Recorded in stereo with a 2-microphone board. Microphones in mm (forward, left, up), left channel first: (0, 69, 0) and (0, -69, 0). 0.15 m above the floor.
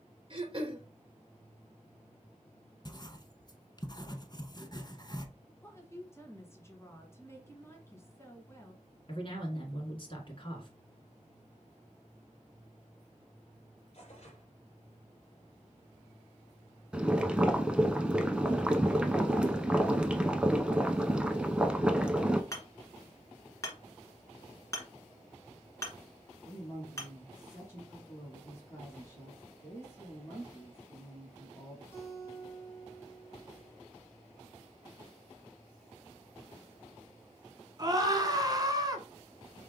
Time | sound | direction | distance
0.3 | throat clearing | 40° right (ahead or behind) | 0.9 m
2.9 | writing | 35° left (ahead or behind) | 0.6 m
5.6 | a woman speaking | 20° left (ahead or behind) | 1.6 m
9.1 | a man speaking | 45° left (ahead or behind) | 2 m
13.9 | tearing paper | 55° left (ahead or behind) | 2 m
16.9 | boiling | 10° right (ahead or behind) | 0.6 m
22.5 | hammering | 25° left (ahead or behind) | 1.6 m
26.4 | a woman speaking | 20° left (ahead or behind) | 3 m
31.9 | a guitar | 20° left (ahead or behind) | 2.5 m
37.8 | a scream | 30° right (ahead or behind) | 1.1 m